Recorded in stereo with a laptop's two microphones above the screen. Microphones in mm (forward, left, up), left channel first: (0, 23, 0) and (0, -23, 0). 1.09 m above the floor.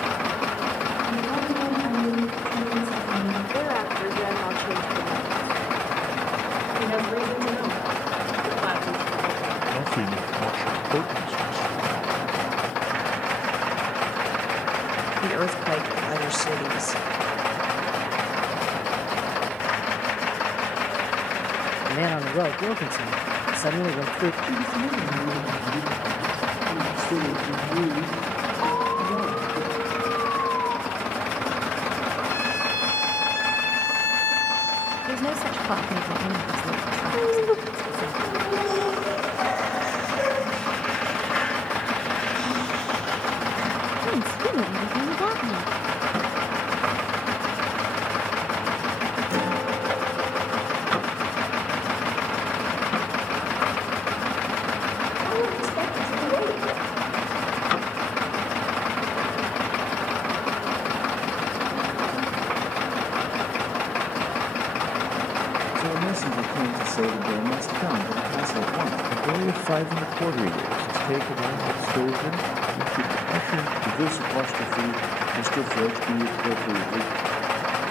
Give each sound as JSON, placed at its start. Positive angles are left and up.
{"t": 1.1, "sound": "a woman speaking", "side_deg": 45, "distance_m": 9.5}
{"t": 3.5, "sound": "a woman speaking", "side_deg": 40, "distance_m": 3.0}
{"t": 6.8, "sound": "a woman speaking", "side_deg": -45, "distance_m": 5.5}
{"t": 9.7, "sound": "a man speaking", "side_deg": 5, "distance_m": 0.7}
{"t": 15.2, "sound": "a woman speaking", "side_deg": 5, "distance_m": 1.2}
{"t": 21.9, "sound": "a man speaking", "side_deg": 55, "distance_m": 0.9}
{"t": 24.4, "sound": "a woman speaking", "side_deg": -20, "distance_m": 2.5}
{"t": 28.6, "sound": "an alarm", "side_deg": 55, "distance_m": 2.5}
{"t": 32.3, "sound": "a violin", "side_deg": 65, "distance_m": 9.5}
{"t": 35.1, "sound": "a woman speaking", "side_deg": -20, "distance_m": 1.0}
{"t": 37.1, "sound": "laughter", "side_deg": 15, "distance_m": 1.4}
{"t": 44.0, "sound": "a woman speaking", "side_deg": 20, "distance_m": 0.9}
{"t": 49.3, "sound": "a guitar", "side_deg": -65, "distance_m": 4.0}
{"t": 55.2, "sound": "a man speaking", "side_deg": 80, "distance_m": 4.5}
{"t": 65.8, "sound": "a man speaking", "side_deg": -65, "distance_m": 1.7}
{"t": 69.1, "sound": "a man speaking", "side_deg": -55, "distance_m": 1.0}
{"t": 73.8, "sound": "a man speaking", "side_deg": 60, "distance_m": 1.6}